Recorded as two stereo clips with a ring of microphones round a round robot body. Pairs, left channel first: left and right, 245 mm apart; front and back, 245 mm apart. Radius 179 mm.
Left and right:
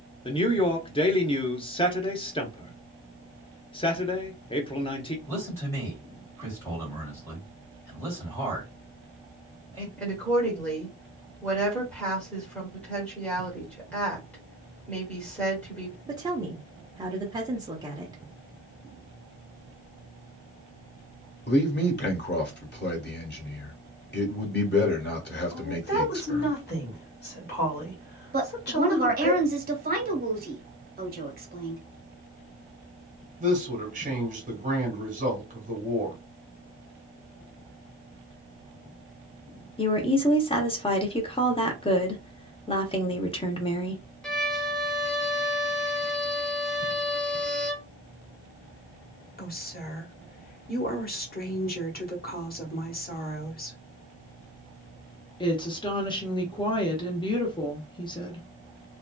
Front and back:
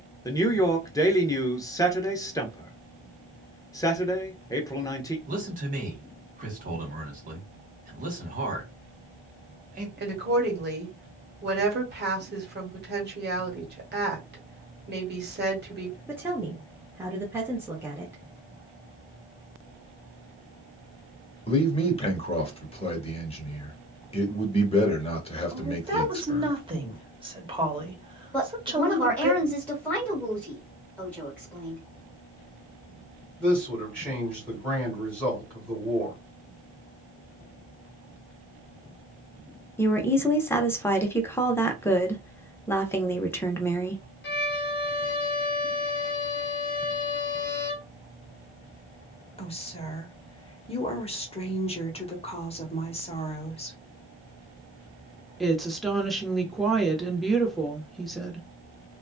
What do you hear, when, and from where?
0.2 s a man speaking: 55° left, 0.8 m
5.3 s a man speaking: 160° left, 1.7 m
10.0 s a woman speaking: 175° left, 1.3 m
16.1 s a woman speaking: 120° right, 0.8 m
21.5 s a man speaking: 60° left, 1.4 m
25.5 s a woman speaking: 120° left, 1.5 m
28.3 s a woman speaking: 85° right, 1.3 m
33.4 s a man speaking: 80° right, 1.5 m
39.8 s a woman speaking: 65° left, 0.8 m
44.2 s a violin: straight ahead, 0.7 m
49.4 s a woman speaking: 55° left, 1.2 m
55.4 s a woman speaking: 90° left, 0.8 m